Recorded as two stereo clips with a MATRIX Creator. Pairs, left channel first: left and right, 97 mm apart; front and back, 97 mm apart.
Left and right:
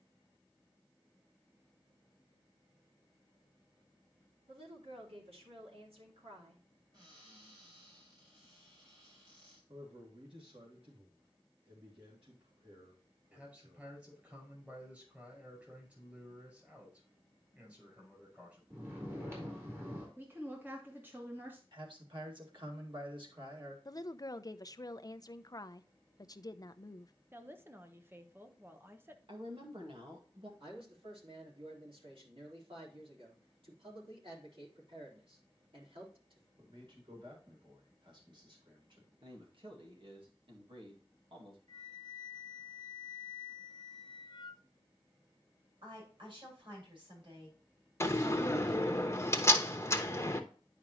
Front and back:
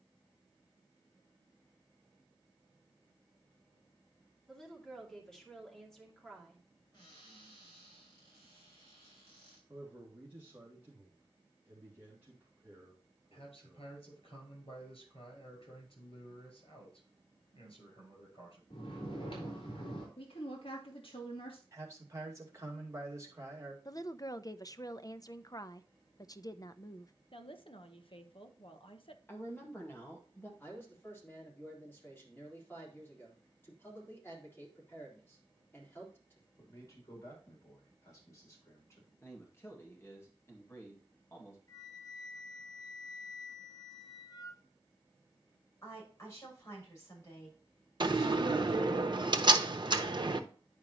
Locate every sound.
4.5 s a woman speaking: 85° right, 2.5 m
6.9 s a cupboard door: 45° right, 6.5 m
9.7 s a man speaking: 110° right, 2 m
13.3 s a man speaking: 15° right, 5.5 m
18.7 s snoring: 25° right, 4 m
20.2 s a woman speaking: 20° right, 1.8 m
21.7 s a man speaking: 120° right, 2 m
23.9 s a woman speaking: 45° left, 0.5 m
27.3 s a woman speaking: 25° right, 1.0 m
29.3 s a woman speaking: 65° right, 2 m
30.6 s a man speaking: 65° right, 3.5 m
36.6 s a man speaking: 55° right, 5 m
39.2 s a man speaking: 65° right, 2 m
41.7 s a flute: 50° left, 0.7 m
45.8 s a woman speaking: 60° right, 6 m
48.0 s a door slam: 150° left, 0.8 m